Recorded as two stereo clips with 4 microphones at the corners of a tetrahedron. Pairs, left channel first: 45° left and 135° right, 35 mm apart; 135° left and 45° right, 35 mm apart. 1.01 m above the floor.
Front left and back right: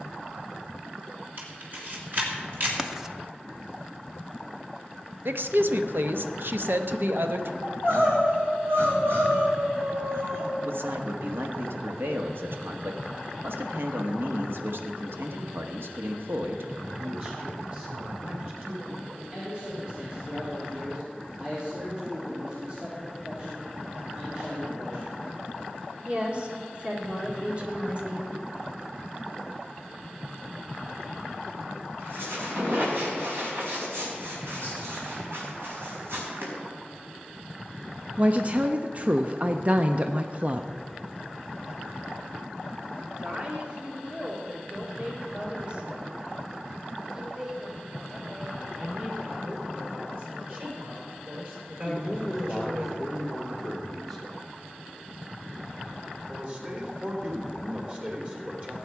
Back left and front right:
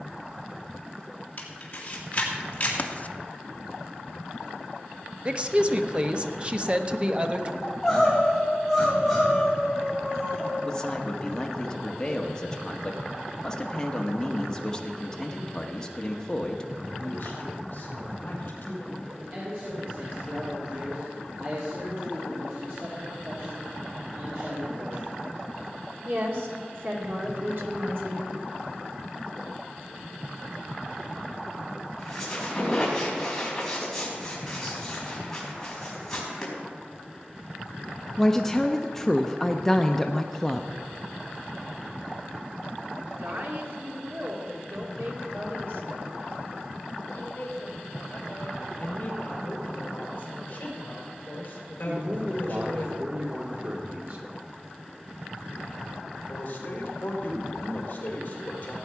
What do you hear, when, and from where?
1.4 s a camera shutter: 170° right, 3 m
2.8 s writing: 150° left, 0.6 m
5.2 s a woman speaking: 110° right, 0.9 m
7.6 s crying: 130° right, 4 m
10.6 s a man speaking: 155° right, 1.4 m
16.8 s a man speaking: straight behind, 5.5 m
19.2 s a man speaking: 70° right, 3 m
26.1 s a woman speaking: 75° right, 2.5 m
32.0 s a squeak: 145° right, 4.5 m
38.2 s a woman speaking: 150° right, 0.6 m
43.1 s a woman speaking: 70° right, 2 m
47.1 s a woman speaking: 165° left, 3.5 m
48.8 s a woman speaking: straight behind, 4 m
51.9 s a man speaking: 35° right, 3 m
56.3 s a man speaking: 175° left, 3.5 m